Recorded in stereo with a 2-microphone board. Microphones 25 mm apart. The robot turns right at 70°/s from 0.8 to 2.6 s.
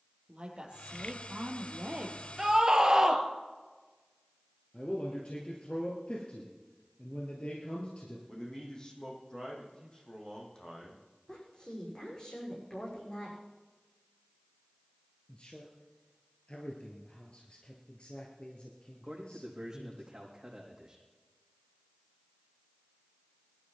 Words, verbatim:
Like a snake on legs. I will undertake to throw up fifty, and when the day comes to de- When the meat is smoke dried, it keeps for a long time. But Keith, I'm sure that Dorothy and I. In short, everything in the house was kept exactly as it came to According to us the at the version of the beginning. Calcutta edition.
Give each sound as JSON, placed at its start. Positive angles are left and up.
{"t": 0.3, "sound": "a woman speaking", "azimuth_deg": -130, "distance_m": 3.0}
{"t": 2.4, "sound": "a scream", "side_deg": -20, "distance_m": 1.9}
{"t": 4.7, "sound": "a man speaking", "side_deg": 50, "distance_m": 2.5}
{"t": 8.3, "sound": "a man speaking", "side_deg": 35, "distance_m": 4.0}
{"t": 11.3, "sound": "a woman speaking", "side_deg": 35, "distance_m": 6.0}
{"t": 15.3, "sound": "a man speaking", "side_deg": 50, "distance_m": 2.0}
{"t": 19.0, "sound": "a man speaking", "side_deg": -25, "distance_m": 4.5}